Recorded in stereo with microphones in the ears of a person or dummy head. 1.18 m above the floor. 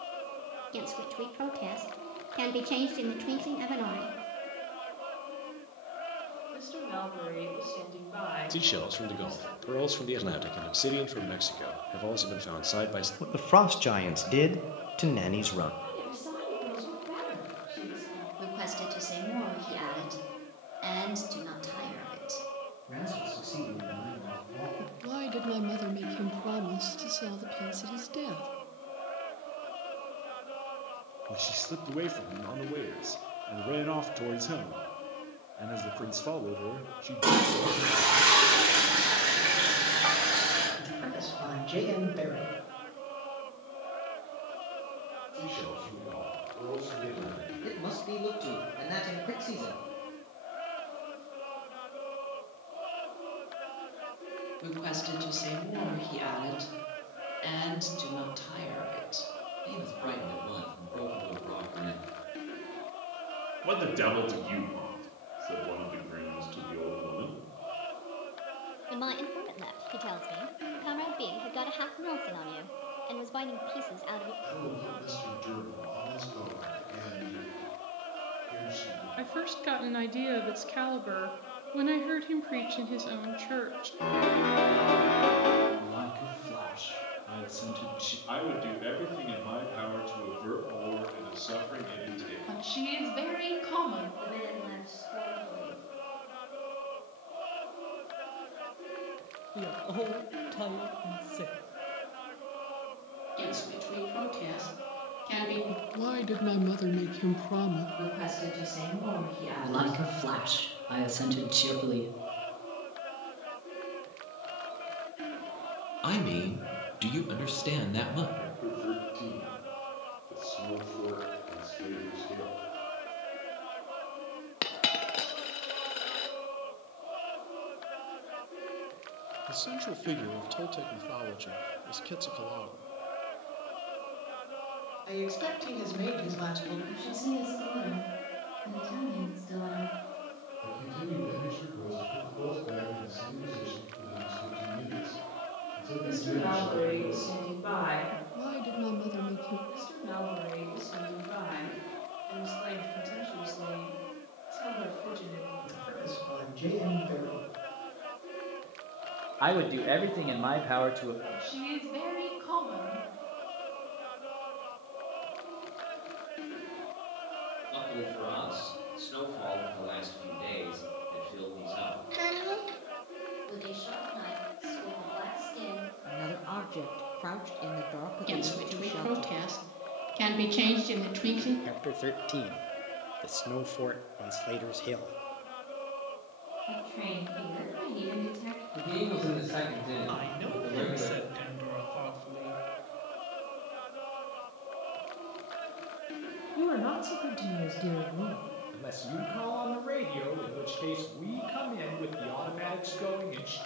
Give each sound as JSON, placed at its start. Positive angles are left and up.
{"t": 0.7, "sound": "a woman speaking", "side_deg": -40, "distance_m": 0.6}
{"t": 6.5, "sound": "a woman speaking", "side_deg": 5, "distance_m": 3.0}
{"t": 8.5, "sound": "a man speaking", "side_deg": 20, "distance_m": 0.6}
{"t": 13.2, "sound": "a man speaking", "side_deg": 45, "distance_m": 0.6}
{"t": 15.8, "sound": "a woman speaking", "side_deg": -20, "distance_m": 3.0}
{"t": 18.4, "sound": "a woman speaking", "side_deg": -25, "distance_m": 2.0}
{"t": 22.9, "sound": "a man speaking", "side_deg": 35, "distance_m": 6.0}
{"t": 24.8, "sound": "a woman speaking", "side_deg": -45, "distance_m": 0.7}
{"t": 31.3, "sound": "a man speaking", "side_deg": -15, "distance_m": 0.7}
{"t": 37.2, "sound": "a toilet flushing", "side_deg": -20, "distance_m": 3.5}
{"t": 40.8, "sound": "a man speaking", "side_deg": -5, "distance_m": 5.0}
{"t": 45.3, "sound": "a man speaking", "side_deg": -15, "distance_m": 4.0}
{"t": 47.6, "sound": "a man speaking", "side_deg": 40, "distance_m": 1.3}
{"t": 54.6, "sound": "a woman speaking", "side_deg": 40, "distance_m": 2.5}
{"t": 59.6, "sound": "a man speaking", "side_deg": 75, "distance_m": 4.0}
{"t": 63.6, "sound": "a man speaking", "side_deg": -65, "distance_m": 1.6}
{"t": 68.9, "sound": "a woman speaking", "side_deg": 30, "distance_m": 0.5}
{"t": 74.4, "sound": "a man speaking", "side_deg": 80, "distance_m": 4.5}
{"t": 79.2, "sound": "a woman speaking", "side_deg": -45, "distance_m": 0.7}
{"t": 84.0, "sound": "a piano", "side_deg": 40, "distance_m": 1.2}
{"t": 85.8, "sound": "a man speaking", "side_deg": 60, "distance_m": 1.6}
{"t": 88.3, "sound": "a man speaking", "side_deg": 5, "distance_m": 5.0}
{"t": 92.5, "sound": "a woman speaking", "side_deg": 0, "distance_m": 1.9}
{"t": 94.2, "sound": "a woman speaking", "side_deg": 10, "distance_m": 2.5}
{"t": 99.5, "sound": "a man speaking", "side_deg": 20, "distance_m": 0.7}
{"t": 103.4, "sound": "a woman speaking", "side_deg": 65, "distance_m": 3.0}
{"t": 105.7, "sound": "a woman speaking", "side_deg": 65, "distance_m": 0.6}
{"t": 108.0, "sound": "a woman speaking", "side_deg": 0, "distance_m": 4.0}
{"t": 109.6, "sound": "a man speaking", "side_deg": -70, "distance_m": 1.3}
{"t": 116.0, "sound": "a man speaking", "side_deg": 30, "distance_m": 1.0}
{"t": 118.4, "sound": "a man speaking", "side_deg": 60, "distance_m": 2.0}
{"t": 124.6, "sound": "a dropped coin", "side_deg": 40, "distance_m": 0.6}
{"t": 129.5, "sound": "a man speaking", "side_deg": -30, "distance_m": 0.6}
{"t": 135.1, "sound": "a woman speaking", "side_deg": 25, "distance_m": 3.0}
{"t": 136.9, "sound": "a woman speaking", "side_deg": 45, "distance_m": 5.5}
{"t": 140.6, "sound": "a man speaking", "side_deg": 45, "distance_m": 5.5}
{"t": 146.0, "sound": "a woman speaking", "side_deg": 45, "distance_m": 5.5}
{"t": 148.1, "sound": "a woman speaking", "side_deg": 85, "distance_m": 0.7}
{"t": 149.7, "sound": "a woman speaking", "side_deg": 50, "distance_m": 3.5}
{"t": 155.6, "sound": "a man speaking", "side_deg": 80, "distance_m": 4.5}
{"t": 159.4, "sound": "a man speaking", "side_deg": -10, "distance_m": 0.6}
{"t": 161.2, "sound": "a woman speaking", "side_deg": -5, "distance_m": 2.5}
{"t": 167.7, "sound": "a man speaking", "side_deg": 65, "distance_m": 6.0}
{"t": 172.1, "sound": "a child speaking", "side_deg": -20, "distance_m": 0.8}
{"t": 173.5, "sound": "a woman speaking", "side_deg": 20, "distance_m": 4.0}
{"t": 176.1, "sound": "a woman speaking", "side_deg": 15, "distance_m": 0.7}
{"t": 178.3, "sound": "a woman speaking", "side_deg": -45, "distance_m": 1.8}
{"t": 181.7, "sound": "a man speaking", "side_deg": 35, "distance_m": 0.5}
{"t": 186.7, "sound": "a woman speaking", "side_deg": 65, "distance_m": 5.5}
{"t": 188.7, "sound": "a man speaking", "side_deg": 20, "distance_m": 2.5}
{"t": 190.1, "sound": "a woman speaking", "side_deg": -70, "distance_m": 1.9}
{"t": 196.6, "sound": "a woman speaking", "side_deg": 70, "distance_m": 0.9}
{"t": 198.7, "sound": "a man speaking", "side_deg": 10, "distance_m": 1.3}